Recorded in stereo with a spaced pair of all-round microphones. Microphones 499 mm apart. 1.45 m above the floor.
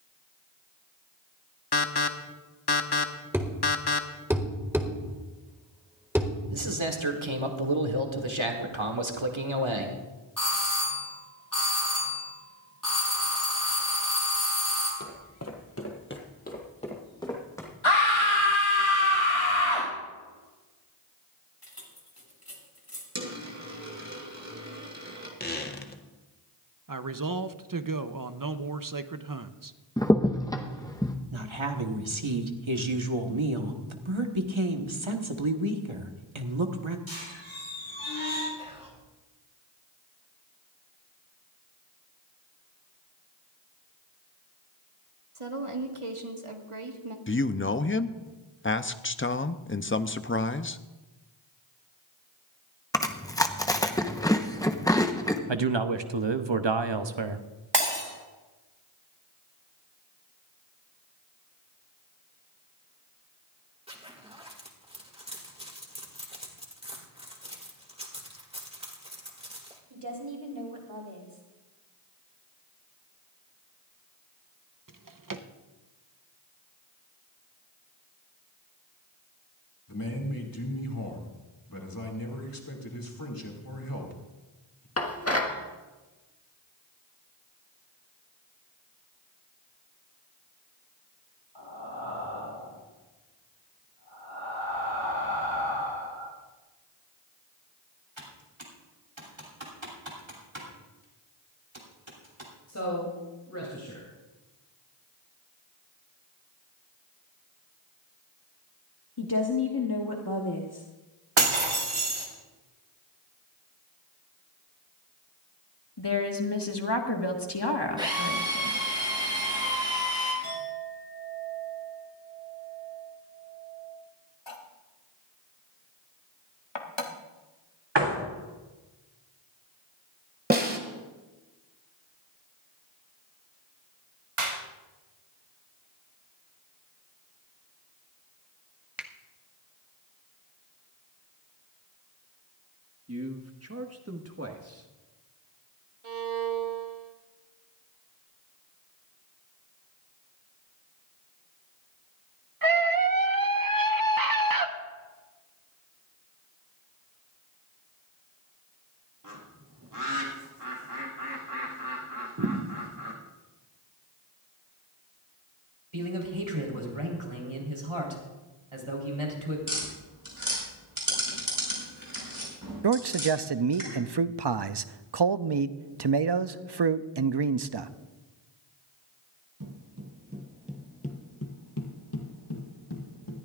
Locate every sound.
1.7 s an alarm: 50° left (ahead or behind), 0.9 m
3.3 s a thud: 5° right (ahead or behind), 1.4 m
6.5 s a man speaking: 65° right (ahead or behind), 1.5 m
10.4 s a doorbell: 40° left (ahead or behind), 5 m
15.0 s footsteps: 30° left (ahead or behind), 1.7 m; by 17.7 s 5° left (ahead or behind), 3 m
17.8 s a scream: 70° left (ahead or behind), 1.9 m
21.6 s keys jangling: 45° left (ahead or behind), 3 m
23.1 s a dropped coin: 35° right (ahead or behind), 2.5 m
25.4 s a squeak: 20° left (ahead or behind), 1.1 m
26.9 s a man speaking: 40° right (ahead or behind), 0.7 m
30.0 s a crack: 5° left (ahead or behind), 0.9 m
31.3 s a woman speaking: 70° right (ahead or behind), 1.3 m
37.1 s a squeak: 45° left (ahead or behind), 8 m
38.6 s whispering: 10° right (ahead or behind), 2.5 m
45.4 s a woman speaking: 80° right, 1.8 m
47.3 s a man speaking: 25° left (ahead or behind), 0.6 m
52.9 s chewing: 5° left (ahead or behind), 0.8 m
55.5 s a man speaking: 60° right (ahead or behind), 0.8 m
57.7 s breaking glass: 55° right (ahead or behind), 4.5 m
63.9 s a zipper: 10° right (ahead or behind), 2 m
69.9 s a woman speaking: 55° right (ahead or behind), 4 m
74.9 s a drawer: 40° right (ahead or behind), 0.7 m
79.9 s a man speaking: 45° left (ahead or behind), 2.5 m
85.0 s dishes clattering: 30° left (ahead or behind), 1.6 m
91.5 s breathing: 65° left (ahead or behind), 4 m
98.2 s typing on a keyboard: 65° right (ahead or behind), 3 m
102.7 s a man speaking: 35° left (ahead or behind), 3 m
109.2 s a woman speaking: 50° left (ahead or behind), 1.1 m
111.4 s breaking glass: 70° right (ahead or behind), 1.6 m
116.0 s a woman speaking: 55° left (ahead or behind), 1.6 m
118.0 s a drill: 10° right (ahead or behind), 6.5 m
120.4 s a clink: 20° right (ahead or behind), 6.5 m
124.5 s cutlery clinking: 60° left (ahead or behind), 1.5 m
128.0 s a door slam: 60° right (ahead or behind), 3 m
130.5 s a snare drum: 20° right (ahead or behind), 1.3 m
134.4 s a clap: 75° right (ahead or behind), 1.8 m
139.0 s a finger snap: 5° right (ahead or behind), 1.1 m
143.1 s a man speaking: 30° right (ahead or behind), 1.4 m
146.0 s a violin: 70° right (ahead or behind), 1.1 m
152.6 s a scream: 40° right (ahead or behind), 1.1 m
159.2 s a bird: 55° right (ahead or behind), 3 m
162.4 s a thud: 40° right (ahead or behind), 1.3 m
165.9 s a man speaking: 75° right (ahead or behind), 4 m
169.7 s tapping: 40° right (ahead or behind), 5 m
172.8 s a man speaking: 55° right (ahead or behind), 0.5 m
179.6 s footsteps: 45° right (ahead or behind), 1.9 m; by 183.3 s 65° left (ahead or behind), 3.5 m